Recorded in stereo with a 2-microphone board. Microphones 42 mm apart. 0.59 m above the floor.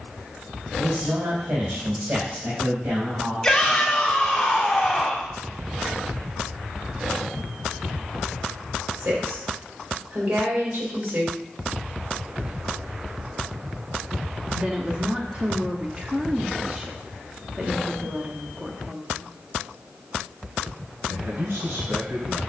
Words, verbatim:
It was still not finished when steps echoed down the hall. Six. Hungarian chicken soup. Then it was not till your return to the ship that you put the letter in the portfolio. And have you suspected that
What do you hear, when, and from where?
0.8 s a man speaking: 60° right (ahead or behind), 3 m; by 3.3 s 40° right (ahead or behind), 3.5 m
3.4 s a shout: 20° left (ahead or behind), 1.7 m
9.0 s a woman speaking: 50° right (ahead or behind), 2.5 m
14.5 s a woman speaking: 25° right (ahead or behind), 1.0 m
21.1 s a man speaking: 65° right (ahead or behind), 3 m